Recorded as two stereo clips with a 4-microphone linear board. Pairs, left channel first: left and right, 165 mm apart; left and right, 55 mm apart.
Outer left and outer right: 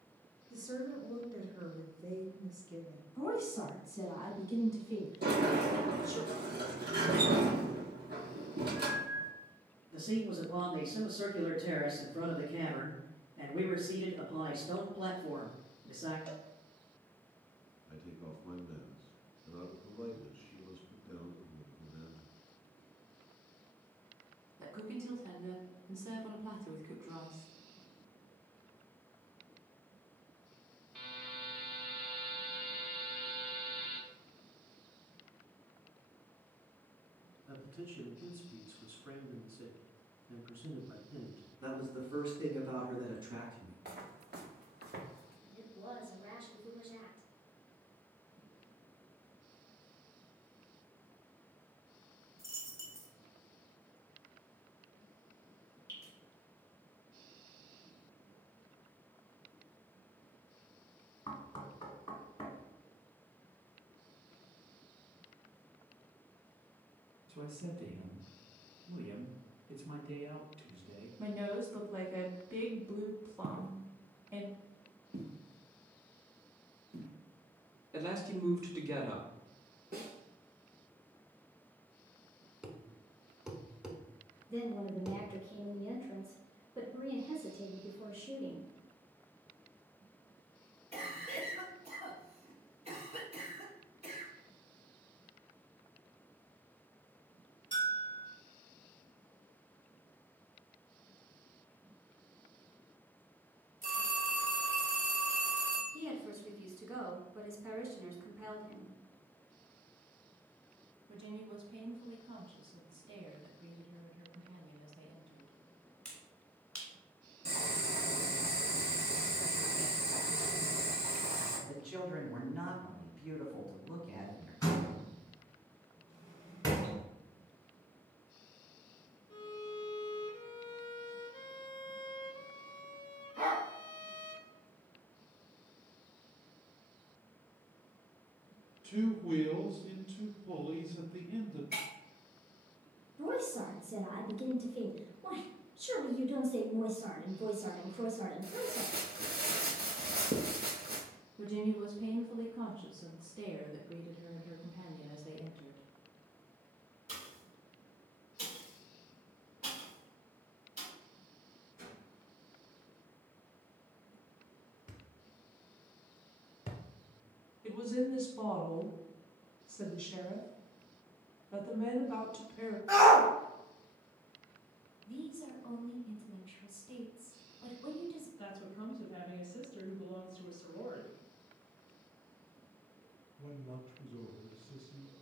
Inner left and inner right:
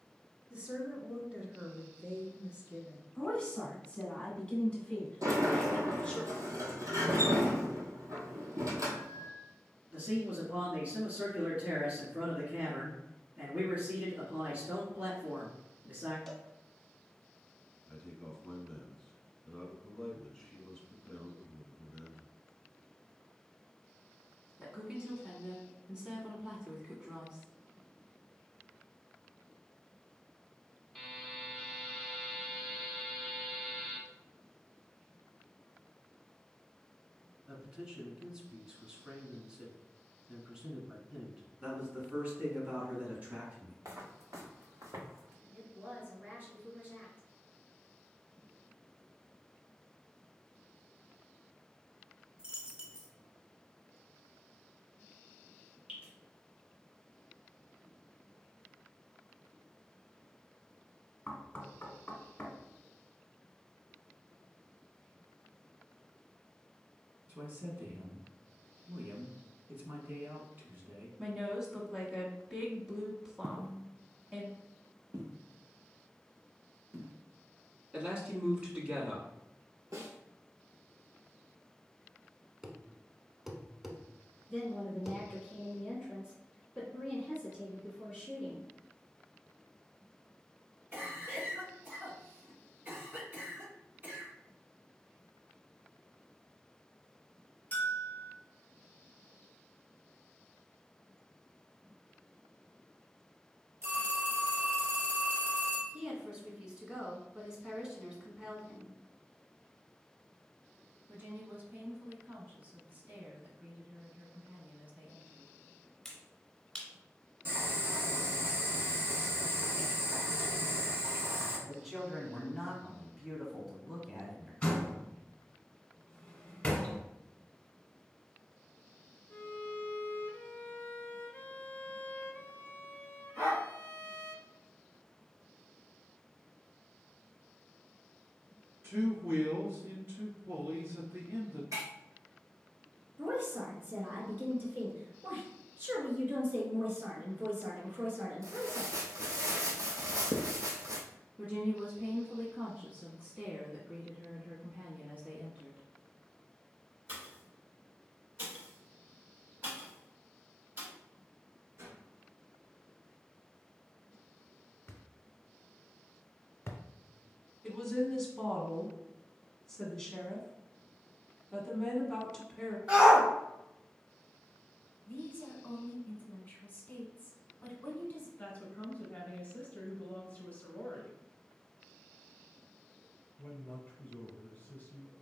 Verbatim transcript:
The servant looked at her with vague misgiving. "Røisart," said I, beginning to fear. The scene was upon the semicircular terrace in front of the cavern, and we were seated upon a stone platform beside... I take off my bands, and out of politeness she must put down the wood then. Let cook until tender, and serve on a platter with cooked rice. A petition against peace was framed in the city and presented by Pennington. That was the first thing about her that attracted me. It was a rash and foolish act. So I said to him, "William, it's my day out Tuesday." My nose looked like a big blue plum, and... At last he moved to get up. Then one of the actor came in the entrance, but Brian hesitated before shooting. Refused to go, but his parishioners compelled him. Virginia was painfully conscious of the stare that greeted her and her companion as they entered. The children were not only beautiful to look at in their two wheels and two pulleys at the end of... "Røisart," said I, beginning to faint. "Why, surely you don't say Moisart and Voisart and Croisart and Croisart." Virginia was painfully conscious of the stare that greeted her and her companion as they entered. "It was in this bottle," said the sheriff, "that the men about to perish." "These are only intellectual states, but when you just..." "That's what comes with having a sister who belongs to a sorority." "When lunch was over, Sissy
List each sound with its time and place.
0.5 s a woman speaking: 25° right (ahead or behind), 1.2 m
3.1 s a woman speaking: 20° left (ahead or behind), 1.2 m
5.2 s a sliding door: 85° right, 1.0 m
9.9 s a man speaking: 30° right (ahead or behind), 1.4 m
16.3 s a cowbell: 10° left (ahead or behind), 0.5 m
17.9 s a man speaking: 5° left (ahead or behind), 1.3 m
24.6 s a woman speaking: 15° right (ahead or behind), 1.4 m
30.9 s a buzzer: centre (ahead or behind), 1.2 m
37.5 s a man speaking: 15° right (ahead or behind), 1.3 m
41.6 s a man speaking: 30° right (ahead or behind), 1.9 m
43.9 s footsteps: 85° right, 2 m
45.4 s a woman speaking: 30° right (ahead or behind), 1.8 m
52.4 s a dropped coin: 20° right (ahead or behind), 1.0 m
55.9 s dripping: 25° right (ahead or behind), 1.5 m
61.3 s knocking: 30° left (ahead or behind), 0.9 m
67.3 s a man speaking: 35° right (ahead or behind), 1.3 m
71.2 s a woman speaking: 15° right (ahead or behind), 1.2 m
73.4 s footsteps: 65° right (ahead or behind), 0.5 m; by 77.1 s 85° right, 2.5 m
77.9 s a man speaking: 25° right (ahead or behind), 1.4 m
79.9 s a snare drum: 70° right (ahead or behind), 1.1 m
82.6 s a thud: 5° right (ahead or behind), 0.7 m
84.5 s a woman speaking: 15° right (ahead or behind), 1.7 m
90.9 s a cough: 40° right (ahead or behind), 1.6 m
97.7 s a bell: 30° left (ahead or behind), 0.7 m
103.8 s a phone ringing: 60° right (ahead or behind), 2.0 m
105.9 s a woman speaking: 15° right (ahead or behind), 1.2 m
111.1 s a woman speaking: 35° right (ahead or behind), 1.3 m
116.0 s a finger snap: 5° left (ahead or behind), 1.7 m
117.5 s boiling: 40° right (ahead or behind), 1.3 m
121.7 s a man speaking: 5° right (ahead or behind), 1.3 m
124.6 s a door slam: 20° left (ahead or behind), 1.3 m
129.3 s a violin: 30° left (ahead or behind), 0.5 m
133.4 s a dog barking: 60° right (ahead or behind), 1.2 m
138.8 s a man speaking: 50° right (ahead or behind), 1.9 m
141.7 s breaking glass: 75° right (ahead or behind), 1.9 m
143.2 s a woman speaking: 40° right (ahead or behind), 1.7 m
148.4 s tearing paper: 70° right (ahead or behind), 1.5 m
150.0 s writing: 50° right (ahead or behind), 0.7 m
151.4 s a woman speaking: 30° right (ahead or behind), 1.2 m
157.1 s a pop: 40° right (ahead or behind), 2 m
161.8 s a whoosh: 60° right (ahead or behind), 1.4 m
164.9 s a thud: 45° left (ahead or behind), 0.8 m
167.6 s a woman speaking: 5° left (ahead or behind), 1.0 m
172.9 s a shout: 20° right (ahead or behind), 1.2 m
175.1 s a woman speaking: 35° left (ahead or behind), 1.1 m
178.4 s a woman speaking: 30° left (ahead or behind), 1.1 m
183.4 s a man speaking: 30° left (ahead or behind), 1.4 m